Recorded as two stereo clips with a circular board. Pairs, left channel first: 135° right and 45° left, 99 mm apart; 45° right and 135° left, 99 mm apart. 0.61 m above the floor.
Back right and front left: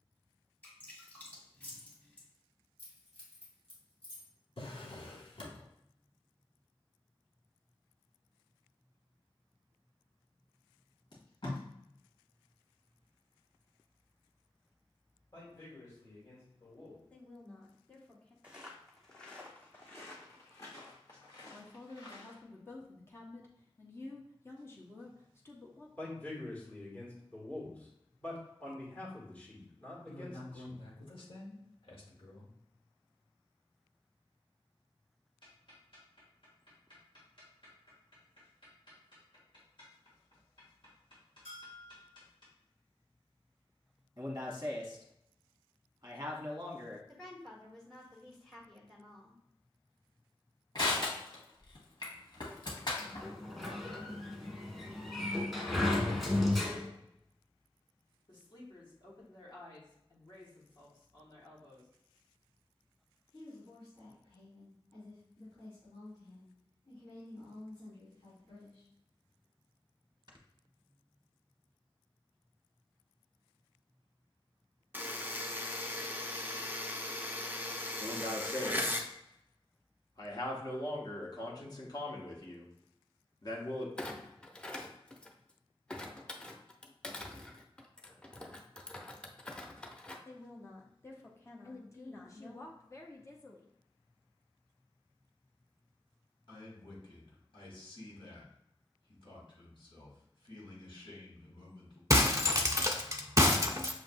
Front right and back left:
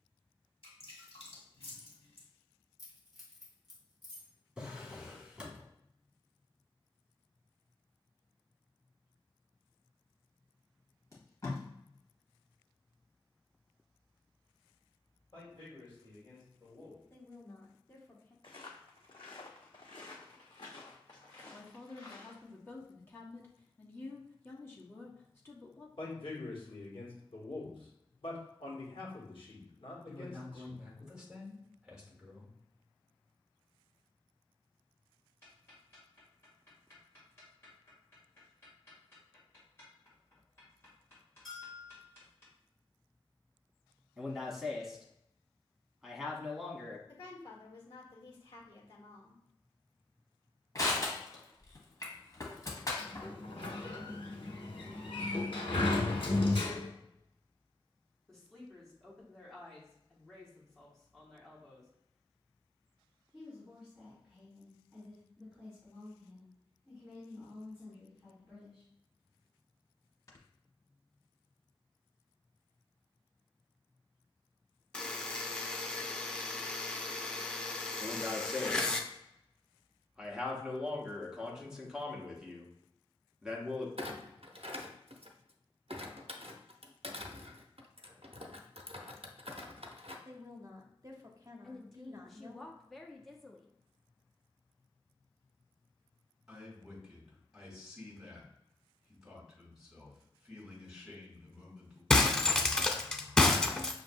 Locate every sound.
0.6 s dripping: 60° right, 1.7 m
2.8 s keys jangling: 135° right, 2 m
4.6 s a drawer: 145° right, 1.1 m
11.1 s tape being pulled: 100° right, 1.7 m
15.3 s a man speaking: 95° right, 2.5 m
17.1 s a woman speaking: 70° right, 1.2 m
18.4 s footsteps: 30° right, 1.3 m; by 22.4 s 100° right, 2.5 m
21.5 s a woman speaking: 90° right, 1.0 m
26.0 s a man speaking: 60° right, 1.5 m
30.0 s a man speaking: 140° right, 1.5 m
35.4 s ticking: 110° right, 2.5 m
41.5 s a bell: 135° right, 2 m
44.2 s a man speaking: 50° left, 0.9 m
47.1 s a woman speaking: 55° right, 1.5 m
50.8 s crushing: 95° right, 1.3 m
53.0 s a sliding door: 45° right, 1.0 m
58.3 s a woman speaking: 125° right, 1.5 m
63.3 s a woman speaking: 135° right, 2 m
70.3 s snoring: 5° left, 0.8 m
74.9 s a buzzer: 20° left, 0.5 m
78.0 s a man speaking: 145° right, 1.0 m
84.0 s a clunk: 145° left, 0.5 m
90.2 s a woman speaking: 170° left, 0.8 m
91.6 s a woman speaking: 130° right, 0.6 m
96.5 s a man speaking: 140° right, 1.9 m
102.1 s breaking glass: 35° left, 0.5 m